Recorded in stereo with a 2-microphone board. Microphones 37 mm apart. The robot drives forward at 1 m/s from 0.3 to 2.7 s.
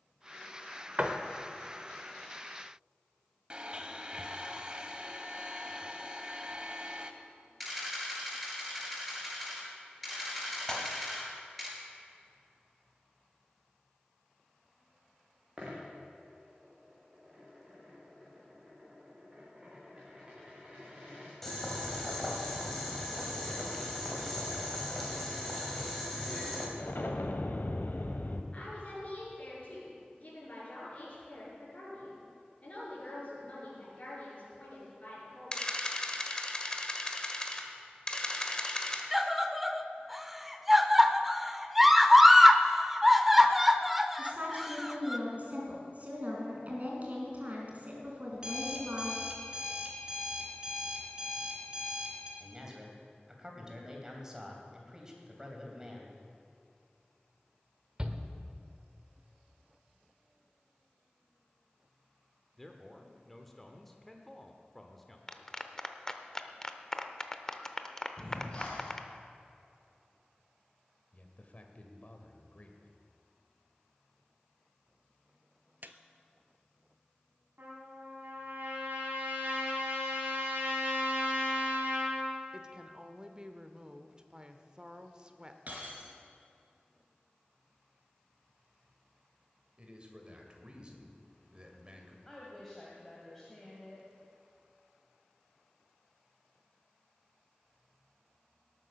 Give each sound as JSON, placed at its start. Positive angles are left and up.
{"t": 1.0, "sound": "a door slam", "side_deg": -35, "distance_m": 1.1}
{"t": 3.5, "sound": "a blender", "side_deg": -25, "distance_m": 0.9}
{"t": 7.6, "sound": "a camera shutter", "side_deg": 0, "distance_m": 6.5}
{"t": 10.7, "sound": "a pop", "side_deg": 20, "distance_m": 1.9}
{"t": 15.6, "sound": "a dropped coin", "side_deg": -20, "distance_m": 5.5}
{"t": 21.4, "sound": "boiling", "side_deg": 10, "distance_m": 2.5}
{"t": 26.8, "sound": "an explosion", "side_deg": 65, "distance_m": 1.1}
{"t": 28.5, "sound": "a woman speaking", "side_deg": 40, "distance_m": 6.5}
{"t": 35.5, "sound": "a camera shutter", "side_deg": 25, "distance_m": 1.4}
{"t": 39.1, "sound": "a scream", "side_deg": -5, "distance_m": 0.9}
{"t": 44.2, "sound": "a woman speaking", "side_deg": -45, "distance_m": 3.5}
{"t": 48.3, "sound": "an alarm clock", "side_deg": -25, "distance_m": 2.5}
{"t": 52.4, "sound": "a man speaking", "side_deg": -15, "distance_m": 2.5}
{"t": 58.0, "sound": "a shout", "side_deg": -25, "distance_m": 1.2}
{"t": 62.6, "sound": "a man speaking", "side_deg": 5, "distance_m": 1.1}
{"t": 65.3, "sound": "a clap", "side_deg": 20, "distance_m": 0.7}
{"t": 68.2, "sound": "breathing", "side_deg": 30, "distance_m": 3.0}
{"t": 71.1, "sound": "a man speaking", "side_deg": 40, "distance_m": 1.6}
{"t": 75.8, "sound": "a squeak", "side_deg": -60, "distance_m": 0.7}
{"t": 77.6, "sound": "a trumpet", "side_deg": -60, "distance_m": 3.0}
{"t": 82.5, "sound": "a woman speaking", "side_deg": -20, "distance_m": 0.8}
{"t": 85.7, "sound": "breaking glass", "side_deg": -45, "distance_m": 3.5}
{"t": 89.8, "sound": "a man speaking", "side_deg": -25, "distance_m": 2.0}
{"t": 92.2, "sound": "a woman speaking", "side_deg": 10, "distance_m": 2.5}